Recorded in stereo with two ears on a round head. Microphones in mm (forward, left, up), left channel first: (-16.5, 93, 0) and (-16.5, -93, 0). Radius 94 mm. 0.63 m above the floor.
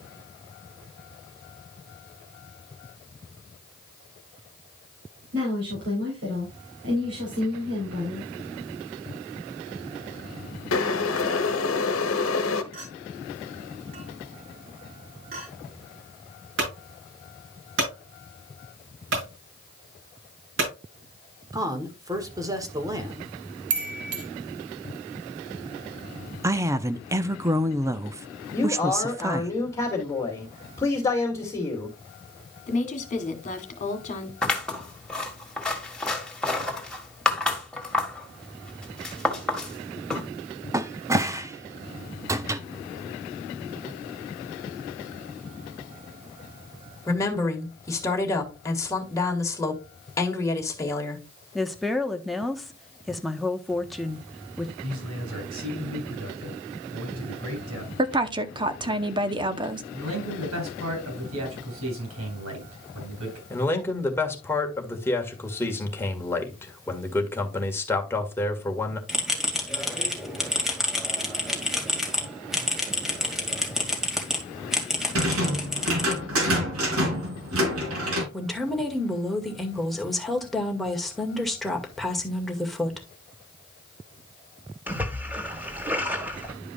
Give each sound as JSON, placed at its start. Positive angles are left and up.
{"t": 5.3, "sound": "a woman speaking", "side_deg": -65, "distance_m": 3.5}
{"t": 10.7, "sound": "boiling", "side_deg": 80, "distance_m": 1.1}
{"t": 12.7, "sound": "a clink", "side_deg": -50, "distance_m": 4.0}
{"t": 16.6, "sound": "a clunk", "side_deg": -75, "distance_m": 6.5}
{"t": 21.5, "sound": "a man speaking", "side_deg": -20, "distance_m": 1.7}
{"t": 23.7, "sound": "a chime", "side_deg": -85, "distance_m": 2.5}
{"t": 26.4, "sound": "a woman speaking", "side_deg": -15, "distance_m": 0.6}
{"t": 28.5, "sound": "a man speaking", "side_deg": 20, "distance_m": 2.5}
{"t": 32.7, "sound": "a woman speaking", "side_deg": 40, "distance_m": 2.0}
{"t": 34.4, "sound": "scissors", "side_deg": 5, "distance_m": 1.7}
{"t": 40.7, "sound": "a cupboard door", "side_deg": -15, "distance_m": 0.6}
{"t": 47.1, "sound": "a woman speaking", "side_deg": 15, "distance_m": 2.0}
{"t": 51.5, "sound": "a woman speaking", "side_deg": 0, "distance_m": 1.0}
{"t": 54.8, "sound": "a man speaking", "side_deg": -80, "distance_m": 6.0}
{"t": 58.0, "sound": "a woman speaking", "side_deg": -25, "distance_m": 0.8}
{"t": 59.9, "sound": "a man speaking", "side_deg": -80, "distance_m": 6.5}
{"t": 63.5, "sound": "a man speaking", "side_deg": 10, "distance_m": 1.8}
{"t": 69.1, "sound": "a bell", "side_deg": 0, "distance_m": 2.0}
{"t": 75.2, "sound": "a rattle", "side_deg": -90, "distance_m": 3.5}
{"t": 78.3, "sound": "a woman speaking", "side_deg": 0, "distance_m": 1.9}
{"t": 84.9, "sound": "a splash", "side_deg": -10, "distance_m": 1.7}